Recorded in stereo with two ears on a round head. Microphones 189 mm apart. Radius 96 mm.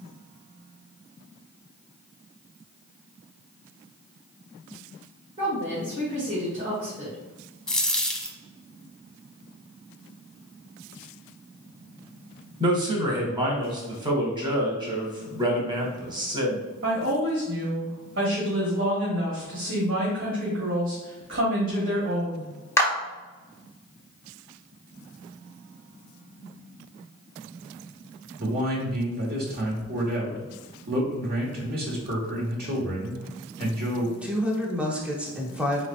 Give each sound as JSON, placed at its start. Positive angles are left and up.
{"t": 5.4, "sound": "a woman speaking", "side_deg": -35, "distance_m": 2.0}
{"t": 7.7, "sound": "a dropped coin", "side_deg": 5, "distance_m": 0.6}
{"t": 12.6, "sound": "a man speaking", "side_deg": -20, "distance_m": 1.3}
{"t": 16.8, "sound": "a woman speaking", "side_deg": -60, "distance_m": 1.8}
{"t": 22.8, "sound": "a clap", "side_deg": 15, "distance_m": 1.1}
{"t": 28.4, "sound": "a man speaking", "side_deg": -45, "distance_m": 1.5}
{"t": 34.2, "sound": "a woman speaking", "side_deg": -5, "distance_m": 1.0}